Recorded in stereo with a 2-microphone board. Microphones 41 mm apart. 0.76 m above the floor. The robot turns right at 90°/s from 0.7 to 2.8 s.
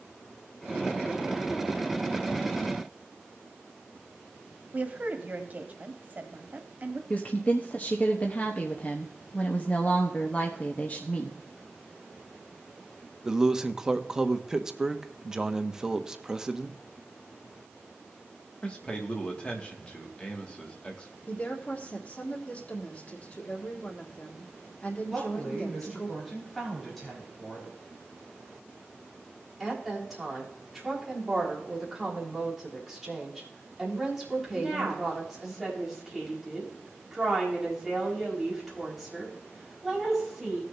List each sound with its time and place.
4.7 s a woman speaking: 40° right (ahead or behind), 1.4 m
7.1 s a woman speaking: 35° left (ahead or behind), 1.0 m
13.2 s a man speaking: 15° right (ahead or behind), 0.8 m
18.6 s a man speaking: 25° left (ahead or behind), 1.9 m
21.3 s a woman speaking: 35° left (ahead or behind), 2.0 m
25.1 s a woman speaking: centre (ahead or behind), 4 m
29.6 s a woman speaking: centre (ahead or behind), 5.5 m
34.5 s a woman speaking: centre (ahead or behind), 5 m